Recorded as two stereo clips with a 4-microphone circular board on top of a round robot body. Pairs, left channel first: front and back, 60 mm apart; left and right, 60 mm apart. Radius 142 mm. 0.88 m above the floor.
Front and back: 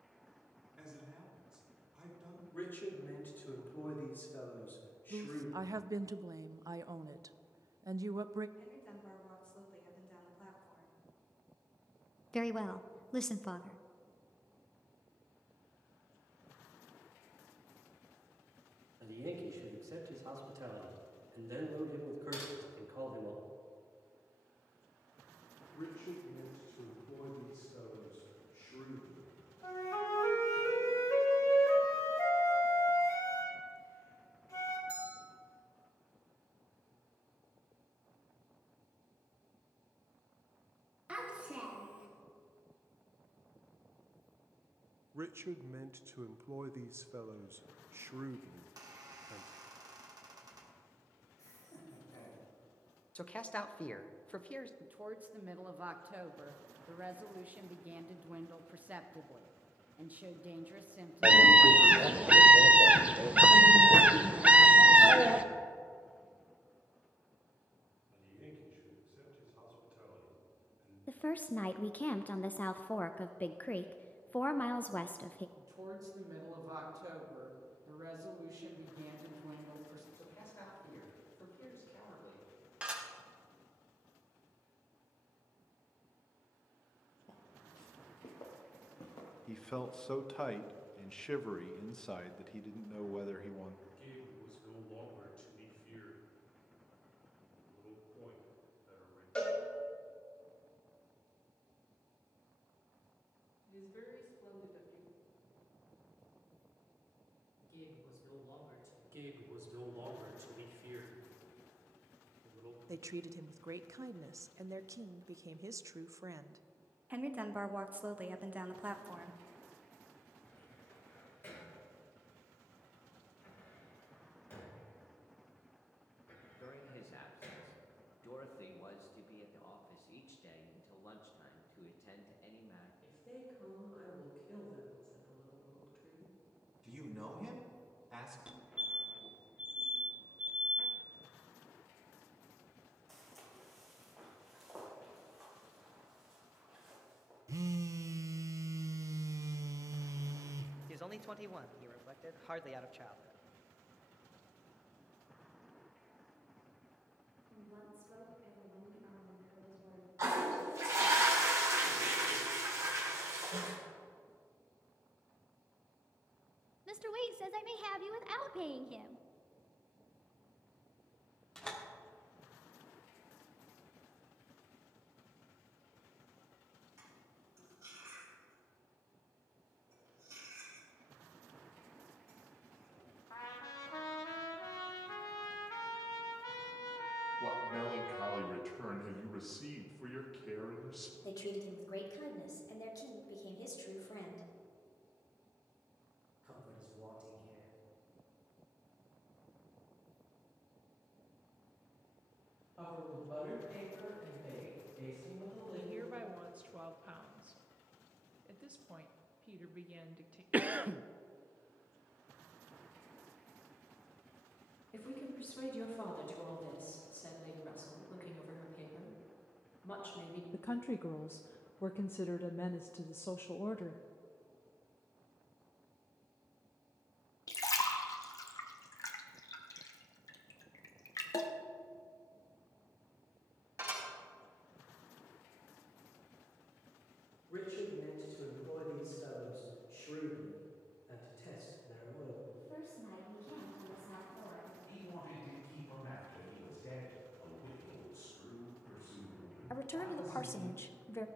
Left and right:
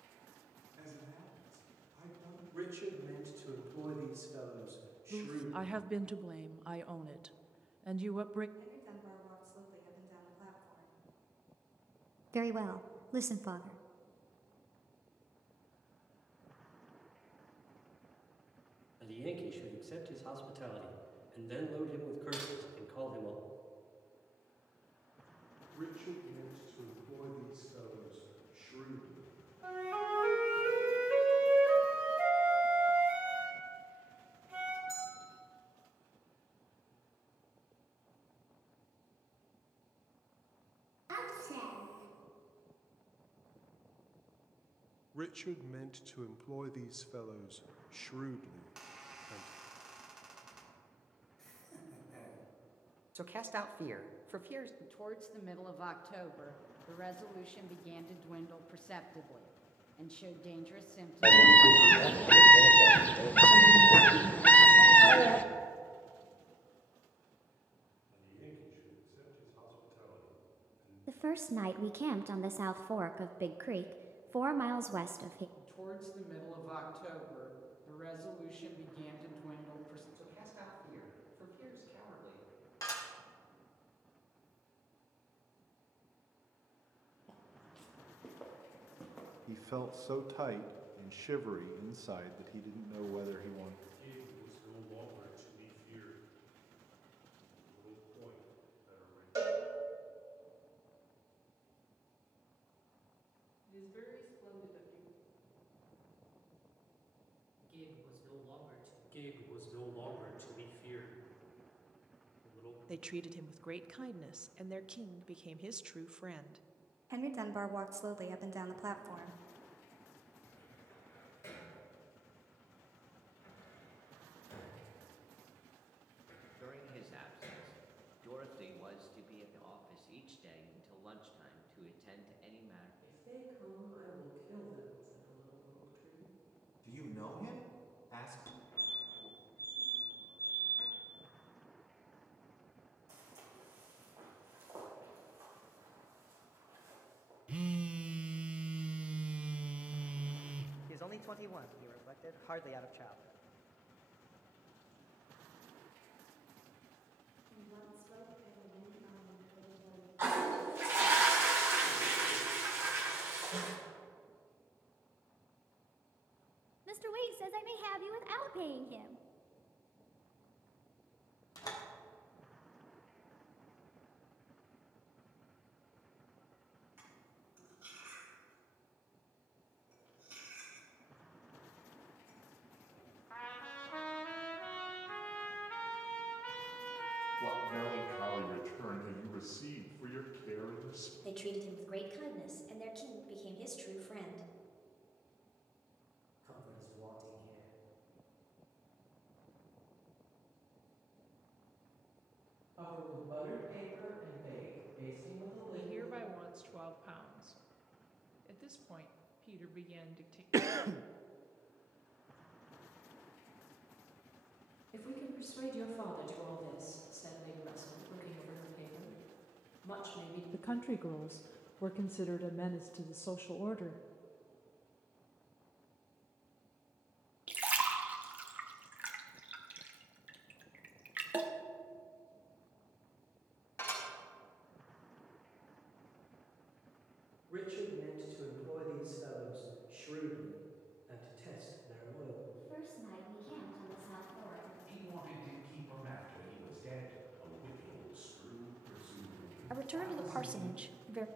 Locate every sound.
0.8 s a man speaking: 105° right, 4 m
2.5 s a man speaking: 55° right, 3.5 m
5.1 s a woman speaking: 165° right, 0.5 m
8.6 s a woman speaking: 75° right, 3 m
12.3 s a woman speaking: 80° right, 0.5 m
19.0 s a man speaking: 175° left, 2.5 m
22.3 s typing on a keyboard: 20° right, 3.5 m
25.7 s a man speaking: 20° right, 2 m
29.6 s a flute: 30° right, 1.9 m
34.9 s a bell: 115° left, 5.5 m
41.1 s a child speaking: 115° right, 1.8 m
45.1 s a man speaking: 170° left, 0.6 m
48.6 s a squeak: 170° right, 1.6 m
51.4 s laughter: 5° left, 5 m
53.1 s a man speaking: 60° right, 0.9 m
54.8 s a woman speaking: 145° left, 0.9 m
61.2 s a scream: 130° left, 1.0 m
68.1 s a man speaking: 115° right, 5.5 m
71.1 s a woman speaking: 55° right, 0.5 m
75.6 s a woman speaking: 165° left, 2.0 m
80.2 s a man speaking: 45° right, 5.5 m
82.8 s dishes clattering: 110° left, 2 m
87.3 s footsteps: 15° left, 1.0 m; by 90.5 s 5° left, 4 m
89.5 s a man speaking: 80° right, 0.7 m
93.8 s a man speaking: 70° right, 5 m
99.3 s a cowbell: 70° right, 3 m
103.7 s a woman speaking: 45° left, 4 m
107.6 s a man speaking: 25° right, 4.5 m
109.0 s a man speaking: 140° left, 2.5 m
112.9 s a woman speaking: 165° right, 0.6 m
117.1 s a woman speaking: 120° right, 1.0 m
120.5 s a cupboard door: 55° left, 3 m
126.6 s a man speaking: 15° right, 1.3 m
133.0 s a woman speaking: 80° right, 4 m
136.8 s a man speaking: 100° left, 4 m
138.5 s a fire alarm: 110° left, 2 m
143.1 s footsteps: 85° right, 3.5 m; by 147.4 s 105° right, 6.5 m
147.5 s a phone buzzing: 160° right, 0.5 m
150.9 s a man speaking: 90° left, 0.8 m
157.5 s a woman speaking: 135° right, 5 m
160.2 s a toilet flushing: 140° right, 1.7 m
166.9 s a woman speaking: 115° right, 0.6 m
171.6 s a door slam: 75° left, 1.6 m
177.0 s cutlery clinking: 140° right, 4.5 m
183.3 s a trumpet: 25° left, 0.8 m
187.4 s a man speaking: 85° left, 1.7 m
191.2 s a woman speaking: 10° left, 2.5 m
196.4 s a man speaking: 110° right, 5 m
202.8 s a woman speaking: 90° right, 4.5 m
205.7 s a woman speaking: 145° right, 1.0 m
210.5 s a cough: 120° right, 0.5 m
214.9 s a woman speaking: 55° left, 2.5 m
220.5 s a woman speaking: 45° left, 0.6 m
227.5 s a splash: 25° right, 0.9 m
233.8 s dishes clattering: 135° left, 4.5 m
237.5 s a man speaking: 30° right, 3 m
242.5 s a woman speaking: 25° left, 5 m
244.8 s a man speaking: 30° right, 4 m
249.7 s a woman speaking: 25° right, 1.1 m